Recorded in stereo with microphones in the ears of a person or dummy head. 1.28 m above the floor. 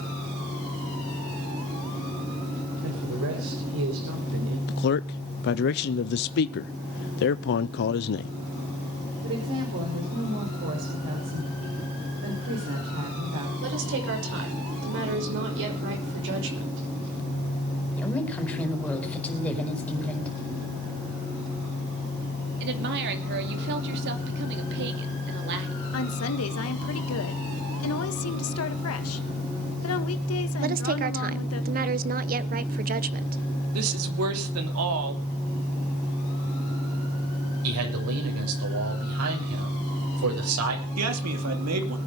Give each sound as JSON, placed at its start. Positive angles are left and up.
{"t": 2.8, "sound": "a man speaking", "side_deg": -70, "distance_m": 4.5}
{"t": 4.7, "sound": "a man speaking", "side_deg": 50, "distance_m": 0.5}
{"t": 9.2, "sound": "a woman speaking", "side_deg": -60, "distance_m": 4.5}
{"t": 13.6, "sound": "a woman speaking", "side_deg": -60, "distance_m": 6.0}
{"t": 18.0, "sound": "a woman speaking", "side_deg": 5, "distance_m": 4.5}
{"t": 22.6, "sound": "a woman speaking", "side_deg": -55, "distance_m": 2.5}
{"t": 25.9, "sound": "a woman speaking", "side_deg": 70, "distance_m": 2.0}
{"t": 30.6, "sound": "a woman speaking", "side_deg": -40, "distance_m": 1.0}
{"t": 33.7, "sound": "a woman speaking", "side_deg": -80, "distance_m": 3.0}
{"t": 37.6, "sound": "a man speaking", "side_deg": -80, "distance_m": 7.0}
{"t": 41.0, "sound": "a man speaking", "side_deg": -80, "distance_m": 3.0}